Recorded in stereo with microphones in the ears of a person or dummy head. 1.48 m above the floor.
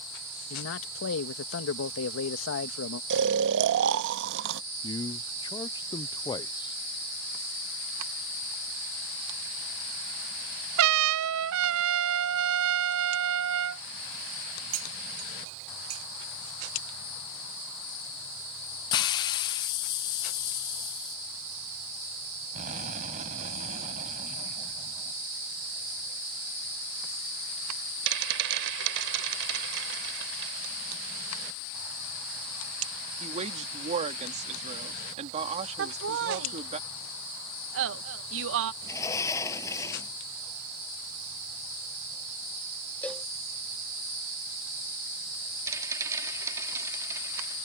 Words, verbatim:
Do not play with the thunderbolt they have laid aside for a moment. You charged them twice. He waged war against Israel, and Ba'ash was brought to a battle. Oh, you are...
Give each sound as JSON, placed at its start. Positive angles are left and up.
{"t": 0.5, "sound": "a man speaking", "side_deg": 80}
{"t": 3.1, "sound": "snoring", "side_deg": -60}
{"t": 4.8, "sound": "a man speaking", "side_deg": 20}
{"t": 10.8, "sound": "a trumpet", "side_deg": -70}
{"t": 14.7, "sound": "cutlery clinking", "side_deg": -75}
{"t": 18.9, "sound": "a hiss", "side_deg": 25}
{"t": 22.6, "sound": "an explosion", "side_deg": -40}
{"t": 28.1, "sound": "a rattle", "side_deg": -70}
{"t": 33.2, "sound": "a woman speaking", "side_deg": -35}
{"t": 35.8, "sound": "laughter", "side_deg": -70}
{"t": 38.8, "sound": "a sliding door", "side_deg": 20}
{"t": 43.0, "sound": "a cowbell", "side_deg": 5}
{"t": 45.7, "sound": "a rattle", "side_deg": -15}